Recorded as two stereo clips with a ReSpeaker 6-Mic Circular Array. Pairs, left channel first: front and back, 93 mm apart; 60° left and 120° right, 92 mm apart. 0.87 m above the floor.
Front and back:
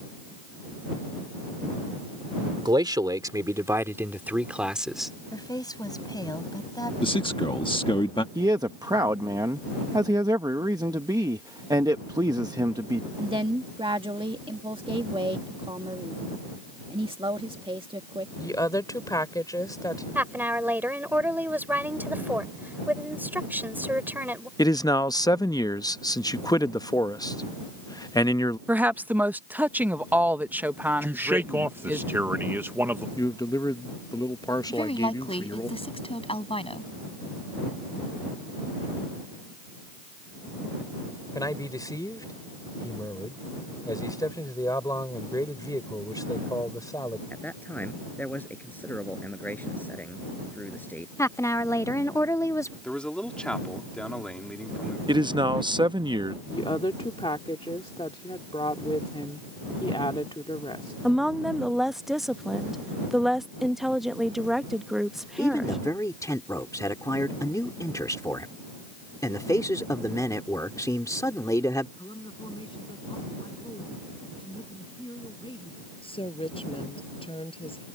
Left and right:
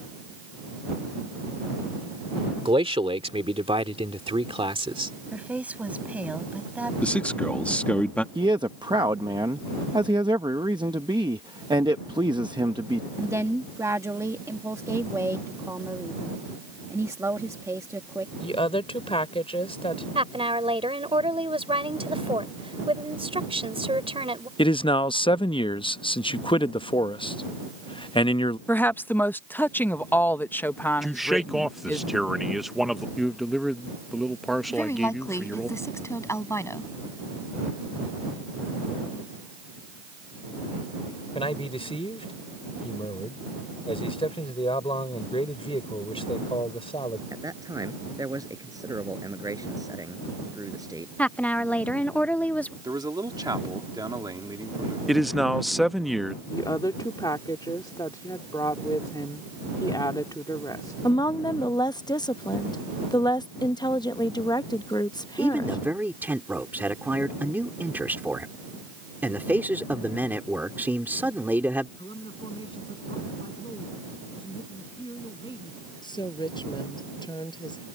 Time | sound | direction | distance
2.6 | a man speaking | 140° right | ?
5.3 | a woman speaking | 45° right | ?
7.0 | a man speaking | 15° right | ?
8.3 | a man speaking | 145° right | ?
13.2 | a woman speaking | 175° right | ?
18.4 | a woman speaking | 50° left | ?
20.1 | a woman speaking | 110° right | ?
24.6 | a man speaking | 45° left | ?
28.7 | a woman speaking | 120° left | ?
31.0 | a man speaking | 155° left | ?
33.1 | a man speaking | 30° right | ?
34.7 | a woman speaking | straight ahead | ?
41.4 | a man speaking | 50° left | ?
47.3 | a man speaking | 70° right | ?
51.2 | a woman speaking | straight ahead | ?
52.8 | a man speaking | 80° right | ?
55.1 | a man speaking | 150° left | ?
56.5 | a woman speaking | 15° left | ?
61.0 | a woman speaking | 95° left | ?
65.4 | a man speaking | 50° right | ?
72.0 | a man speaking | 30° left | ?
76.0 | a woman speaking | 20° left | ?